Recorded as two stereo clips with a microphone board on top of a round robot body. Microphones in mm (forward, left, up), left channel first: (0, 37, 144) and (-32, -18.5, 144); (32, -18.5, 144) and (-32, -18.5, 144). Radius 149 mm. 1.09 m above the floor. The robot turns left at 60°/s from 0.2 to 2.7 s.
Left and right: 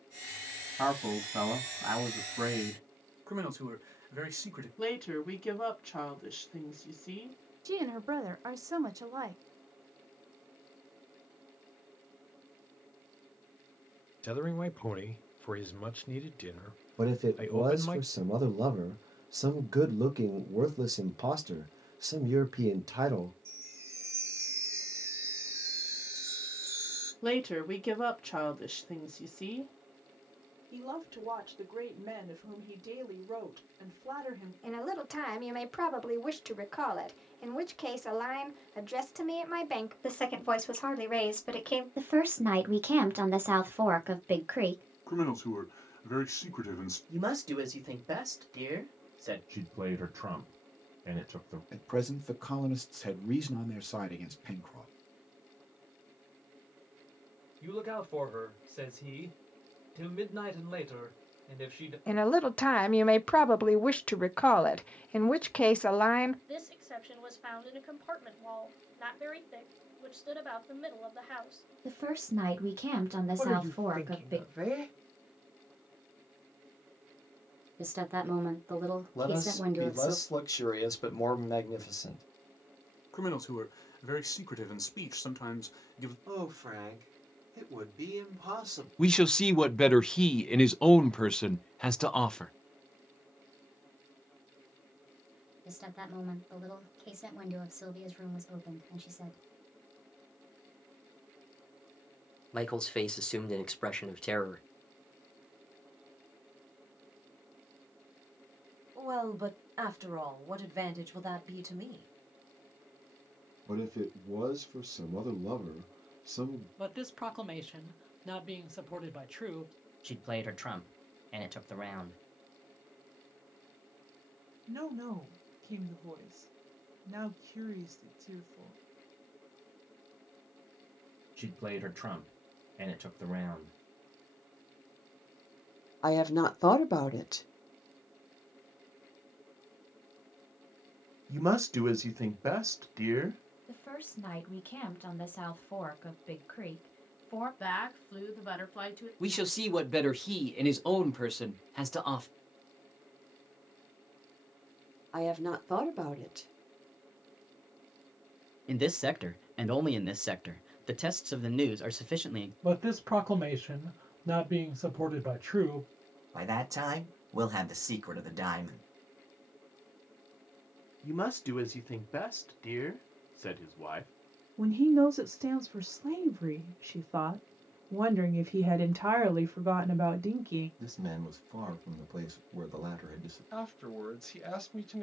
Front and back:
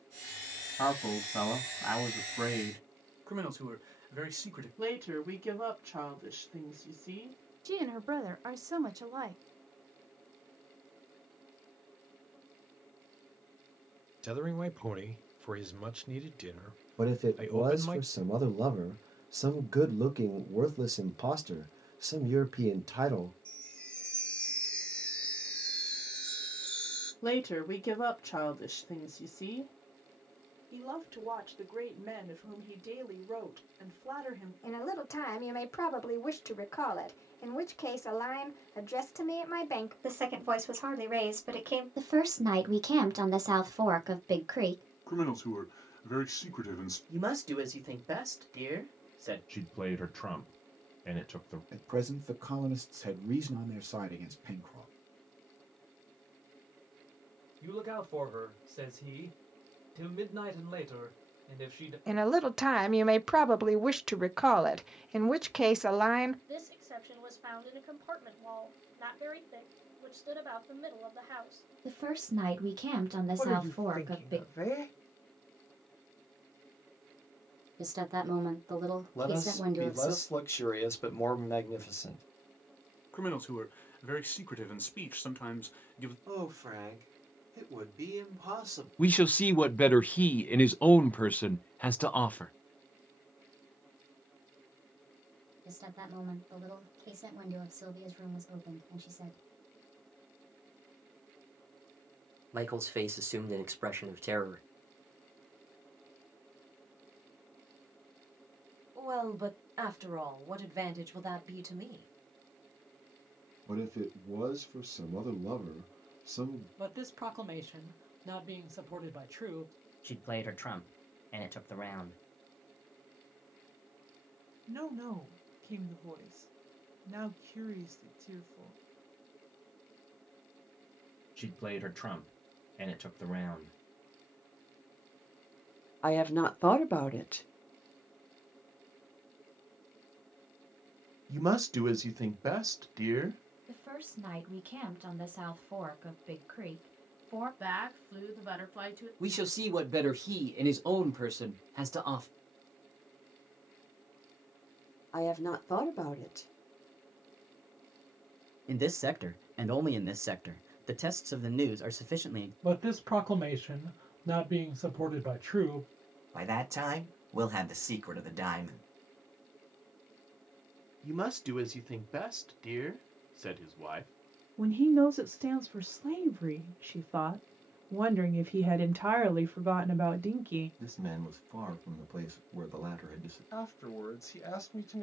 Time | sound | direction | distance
0.8 | a man speaking | 30° right | 1.9 m
3.3 | a man speaking | 155° right | 1.5 m
4.8 | a woman speaking | 130° left | 1.5 m
7.7 | a woman speaking | 150° right | 0.6 m
14.2 | a man speaking | 115° left | 0.6 m
17.0 | a man speaking | 150° right | 1.0 m
23.4 | a chime | 70° right | 1.1 m
27.2 | a woman speaking | 20° right | 0.8 m
30.7 | a woman speaking | 135° right | 1.4 m
34.6 | a woman speaking | 30° right | 1.0 m
40.0 | a woman speaking | 130° left | 1.3 m
42.0 | a woman speaking | 175° right | 1.1 m
45.1 | a man speaking | 25° left | 0.9 m
47.1 | a man speaking | 145° right | 1.7 m
49.5 | a man speaking | 80° right | 0.6 m
51.7 | a man speaking | 145° left | 0.9 m
57.6 | a man speaking | 170° left | 1.3 m
62.1 | a woman speaking | 105° left | 0.7 m
66.5 | a woman speaking | 160° left | 1.5 m
71.8 | a woman speaking | 165° right | 0.9 m
73.4 | a woman speaking | 45° right | 1.1 m
77.8 | a woman speaking | 170° right | 1.3 m
79.2 | a man speaking | 45° left | 1.1 m
83.1 | a man speaking | 55° left | 1.0 m
86.3 | a man speaking | 145° right | 1.5 m
89.0 | a man speaking | straight ahead | 0.6 m
95.7 | a woman speaking | 155° left | 1.4 m
102.5 | a man speaking | 135° left | 1.0 m
109.0 | a woman speaking | 155° right | 1.7 m
113.7 | a man speaking | 150° right | 1.9 m
116.8 | a man speaking | 160° left | 1.2 m
120.0 | a man speaking | 45° right | 0.9 m
124.7 | a woman speaking | 140° right | 1.1 m
131.4 | a man speaking | 75° right | 1.0 m
136.0 | a woman speaking | 60° left | 0.6 m
141.3 | a man speaking | 155° right | 1.1 m
143.7 | a woman speaking | 120° left | 1.2 m
147.6 | a woman speaking | 125° left | 1.4 m
149.2 | a man speaking | 150° left | 1.0 m
155.1 | a woman speaking | 35° right | 0.9 m
158.7 | a man speaking | 165° left | 0.6 m
162.6 | a man speaking | 160° right | 1.1 m
166.3 | a man speaking | 145° right | 1.2 m
171.0 | a man speaking | 110° left | 0.9 m
174.6 | a woman speaking | 140° right | 0.6 m
180.8 | a man speaking | 125° right | 1.5 m
183.5 | a man speaking | 20° right | 1.2 m